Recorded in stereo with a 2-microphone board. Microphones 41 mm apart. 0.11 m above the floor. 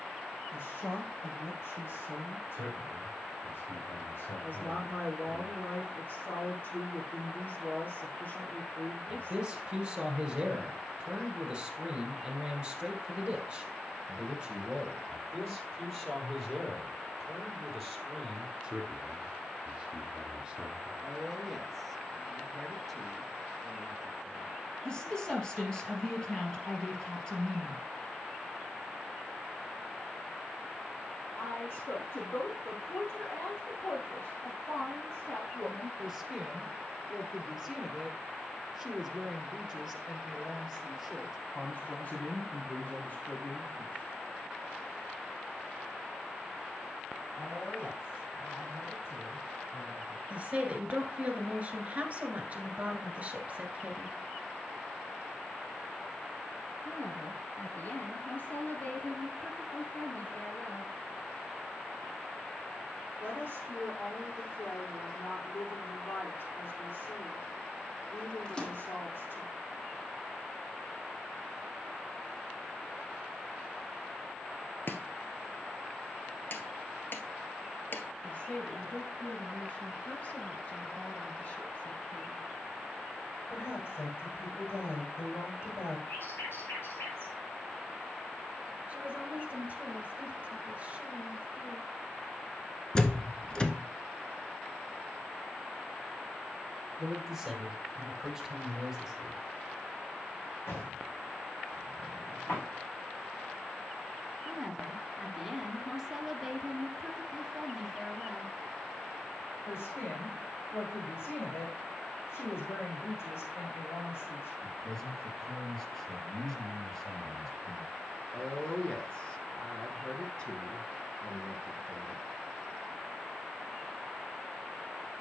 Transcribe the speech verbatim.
The shock of what she saw Certainly, as he found some has not my long life of solitude within these walls sufficiently proved At this Pew saw his error, turned with a scream, and ran straight for the ditch, into which he rolled. At this Pew saw his error, turned with a scream. Certainly, as he found some Oh yes, I have read it too, and left it for you. This is the substance of the account I gave Captain Nemo. I spoke to both the porter and the portress, a fine, stout woman. Her skin, what could be seen of it, she was wearing breeches and a long-sleeved shirt. Hans once again engaged on struggling feet. Oh yes, I have heard it too. You say that you don't feel the motion half so much in the bottom of the ship, said Katie. However, at the end, Marcella bade him a perfectly friendly farewell. Let us fear only the flame of not living right as we see, leaving the results to You say that you don't feel the motion half so much in the bottom of the ship, said Katie. Perhaps after people died, they walked about. She was almost in tears, empty with shame and fear. Philip descended and approached him noiselessly. However, at the end, Marcella bade him a perfectly friendly farewell. Her skin, what could be seen of it, she was wearing breeches and a long-sleeved shirt. At present, the colonists have used my signs, Peter. Oh yes, I've heard it too, and left it for you.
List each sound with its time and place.
0.5 s a woman speaking: 70° left (ahead or behind), 4.5 m
2.5 s a man speaking: 70° left (ahead or behind), 5 m
4.4 s a woman speaking: 50° left (ahead or behind), 2.5 m
9.1 s a man speaking: 25° right (ahead or behind), 1.9 m
15.1 s a man speaking: 5° left (ahead or behind), 3 m
18.6 s a man speaking: 20° right (ahead or behind), 1.5 m
21.0 s a woman speaking: 5° left (ahead or behind), 1.4 m
24.9 s a woman speaking: 15° left (ahead or behind), 2.5 m
31.4 s a woman speaking: 65° left (ahead or behind), 2.5 m
36.0 s a woman speaking: 5° right (ahead or behind), 2.5 m
41.5 s a man speaking: 40° left (ahead or behind), 2.5 m
47.4 s a woman speaking: 65° left (ahead or behind), 5.5 m
50.3 s a woman speaking: 35° right (ahead or behind), 1.5 m
56.9 s a woman speaking: 45° left (ahead or behind), 1.8 m
63.2 s a woman speaking: 60° left (ahead or behind), 5.5 m
68.5 s a microwave: 15° left (ahead or behind), 2.5 m
74.9 s chopping: 55° left (ahead or behind), 1.1 m
78.2 s a woman speaking: 30° left (ahead or behind), 2 m
83.5 s a woman speaking: 65° left (ahead or behind), 5.5 m
86.1 s a bird: 65° left (ahead or behind), 2.5 m
88.9 s a woman speaking: 35° right (ahead or behind), 1.5 m
93.0 s a door slam: 20° left (ahead or behind), 0.8 m
97.0 s a man speaking: 10° right (ahead or behind), 3 m
100.7 s a drawer: 75° left (ahead or behind), 4.5 m
104.5 s a woman speaking: 5° right (ahead or behind), 1.7 m
109.7 s a woman speaking: 75° left (ahead or behind), 5 m
114.6 s a man speaking: 10° left (ahead or behind), 2.5 m
118.3 s a woman speaking: 25° left (ahead or behind), 1.5 m